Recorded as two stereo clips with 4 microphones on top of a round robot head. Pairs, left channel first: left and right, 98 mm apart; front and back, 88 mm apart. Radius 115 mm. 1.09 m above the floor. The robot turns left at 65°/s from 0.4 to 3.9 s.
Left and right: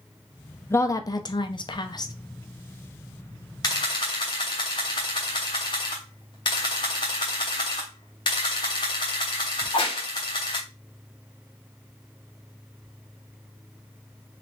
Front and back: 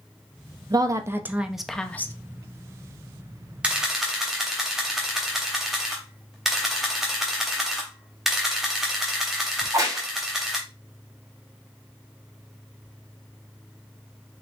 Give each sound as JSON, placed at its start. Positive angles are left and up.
{"t": 0.7, "sound": "a woman speaking", "azimuth_deg": 150, "distance_m": 0.9}
{"t": 3.6, "sound": "a camera shutter", "azimuth_deg": 110, "distance_m": 0.6}
{"t": 9.6, "sound": "a crack", "azimuth_deg": 125, "distance_m": 1.2}